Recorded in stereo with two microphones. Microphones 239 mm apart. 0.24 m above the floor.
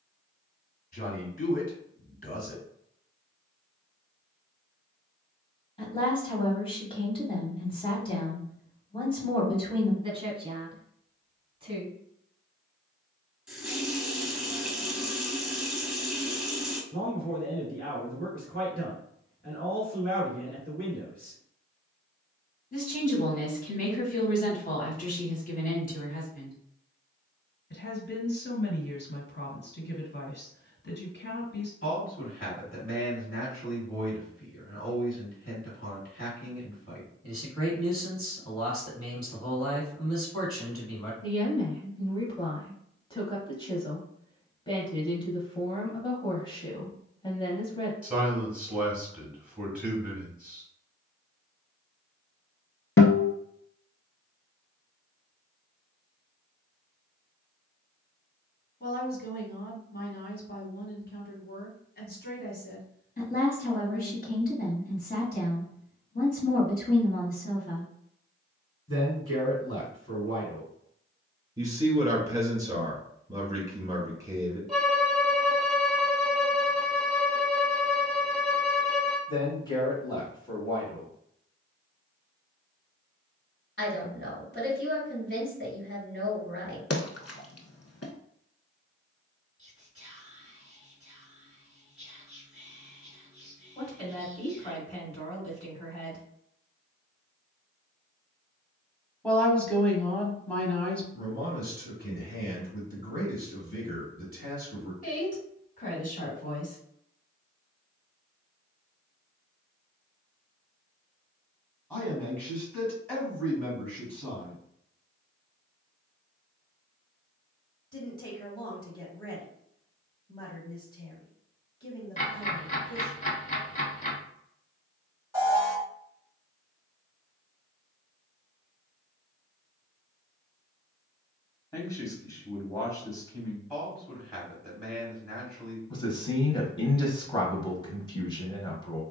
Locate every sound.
0.9 s a man speaking: 35° left (ahead or behind), 1.9 m
5.8 s a woman speaking: 20° left (ahead or behind), 1.2 m
10.0 s a woman speaking: 20° right (ahead or behind), 1.4 m
13.5 s a running tap: 5° right (ahead or behind), 0.8 m
16.9 s a man speaking: 40° left (ahead or behind), 1.8 m
22.7 s a woman speaking: 35° left (ahead or behind), 1.4 m
27.7 s a woman speaking: 50° left (ahead or behind), 2.0 m
31.8 s a man speaking: 40° left (ahead or behind), 1.9 m
37.2 s a man speaking: 25° left (ahead or behind), 1.8 m
41.2 s a woman speaking: 20° left (ahead or behind), 0.9 m
48.0 s a man speaking: 5° right (ahead or behind), 1.2 m
53.0 s a guitar: 60° left (ahead or behind), 0.7 m
58.8 s a woman speaking: 45° left (ahead or behind), 1.5 m
63.2 s a woman speaking: 40° left (ahead or behind), 1.3 m
68.9 s a man speaking: 25° left (ahead or behind), 1.9 m
71.6 s a man speaking: 15° right (ahead or behind), 1.3 m
74.7 s a violin: centre (ahead or behind), 1.1 m
79.3 s a man speaking: 15° left (ahead or behind), 1.2 m
83.8 s a woman speaking: 50° left (ahead or behind), 1.7 m
86.9 s a splash: 80° left, 0.6 m
89.6 s whispering: 40° left (ahead or behind), 1.8 m
93.8 s a woman speaking: 30° left (ahead or behind), 1.9 m
99.2 s a woman speaking: 5° left (ahead or behind), 1.1 m
101.1 s a man speaking: 45° left (ahead or behind), 1.6 m
105.0 s a woman speaking: 35° left (ahead or behind), 2.0 m
111.9 s a man speaking: 10° left (ahead or behind), 1.7 m
117.9 s a woman speaking: 20° left (ahead or behind), 1.5 m
122.2 s ticking: 35° left (ahead or behind), 0.9 m
125.3 s an alarm: 10° right (ahead or behind), 1.7 m
131.7 s a man speaking: 15° left (ahead or behind), 1.2 m
133.7 s a man speaking: centre (ahead or behind), 1.1 m
135.9 s a man speaking: 20° left (ahead or behind), 1.0 m